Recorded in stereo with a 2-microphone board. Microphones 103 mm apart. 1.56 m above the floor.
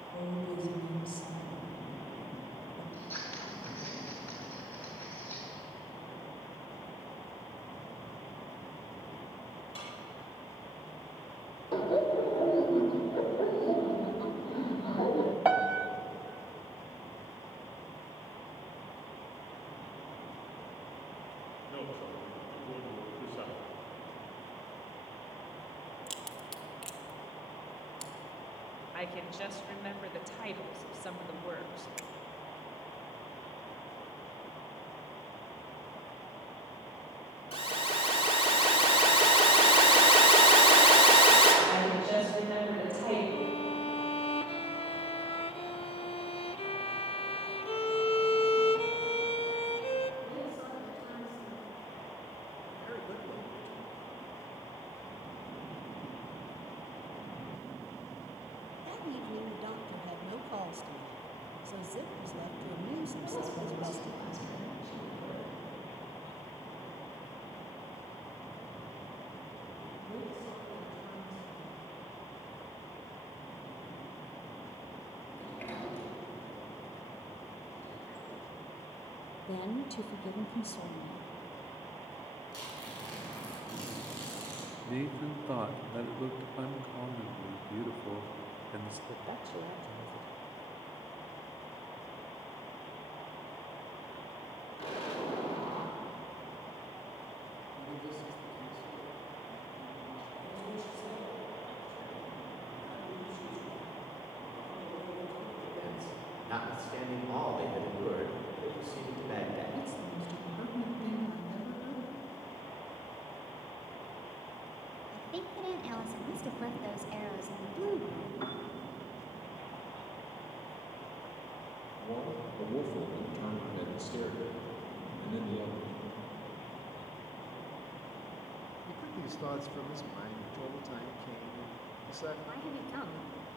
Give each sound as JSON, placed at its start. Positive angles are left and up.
{"t": 0.1, "sound": "a woman speaking", "side_deg": 55, "distance_m": 2.5}
{"t": 2.9, "sound": "scissors", "side_deg": 20, "distance_m": 3.5}
{"t": 9.8, "sound": "a snare drum", "side_deg": 65, "distance_m": 7.5}
{"t": 11.7, "sound": "laughter", "side_deg": 50, "distance_m": 1.0}
{"t": 15.4, "sound": "a piano", "side_deg": -15, "distance_m": 0.8}
{"t": 21.7, "sound": "a man speaking", "side_deg": 20, "distance_m": 2.5}
{"t": 26.1, "sound": "a crack", "side_deg": 5, "distance_m": 1.0}
{"t": 28.9, "sound": "a woman speaking", "side_deg": 5, "distance_m": 1.5}
{"t": 32.0, "sound": "a finger snap", "side_deg": -5, "distance_m": 0.6}
{"t": 37.5, "sound": "an alarm", "side_deg": 65, "distance_m": 3.0}
{"t": 41.6, "sound": "a woman speaking", "side_deg": -20, "distance_m": 4.5}
{"t": 43.3, "sound": "a violin", "side_deg": 65, "distance_m": 0.5}
{"t": 50.2, "sound": "a woman speaking", "side_deg": -35, "distance_m": 3.5}
{"t": 52.6, "sound": "a man speaking", "side_deg": 20, "distance_m": 2.0}
{"t": 58.9, "sound": "a woman speaking", "side_deg": -70, "distance_m": 0.8}
{"t": 63.2, "sound": "a woman speaking", "side_deg": 85, "distance_m": 5.5}
{"t": 70.0, "sound": "a woman speaking", "side_deg": 30, "distance_m": 3.0}
{"t": 75.3, "sound": "a sliding door", "side_deg": 25, "distance_m": 3.5}
{"t": 79.5, "sound": "a woman speaking", "side_deg": 70, "distance_m": 0.7}
{"t": 82.5, "sound": "tearing paper", "side_deg": 35, "distance_m": 6.5}
{"t": 84.8, "sound": "a man speaking", "side_deg": -15, "distance_m": 0.9}
{"t": 89.1, "sound": "a man speaking", "side_deg": -60, "distance_m": 0.6}
{"t": 94.8, "sound": "an explosion", "side_deg": 80, "distance_m": 3.5}
{"t": 97.8, "sound": "a man speaking", "side_deg": -40, "distance_m": 2.0}
{"t": 100.4, "sound": "a man speaking", "side_deg": -30, "distance_m": 5.0}
{"t": 105.8, "sound": "a man speaking", "side_deg": -10, "distance_m": 4.5}
{"t": 109.8, "sound": "a woman speaking", "side_deg": 65, "distance_m": 3.0}
{"t": 115.1, "sound": "a woman speaking", "side_deg": -10, "distance_m": 1.0}
{"t": 118.4, "sound": "a piano", "side_deg": 35, "distance_m": 1.9}
{"t": 122.0, "sound": "a man speaking", "side_deg": 80, "distance_m": 3.0}
{"t": 128.9, "sound": "a man speaking", "side_deg": 30, "distance_m": 0.9}
{"t": 132.5, "sound": "a woman speaking", "side_deg": 15, "distance_m": 0.9}